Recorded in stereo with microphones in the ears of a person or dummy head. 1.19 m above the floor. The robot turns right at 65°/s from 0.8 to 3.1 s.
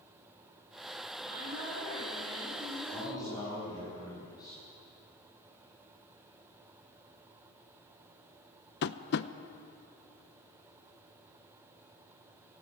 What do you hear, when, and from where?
1.2 s a woman speaking: 95° right, 9.5 m; by 3.5 s 25° left, 9.5 m
2.9 s a man speaking: 10° left (ahead or behind), 8 m; by 4.6 s 20° left (ahead or behind), 8 m
8.8 s tapping: 55° left (ahead or behind), 0.8 m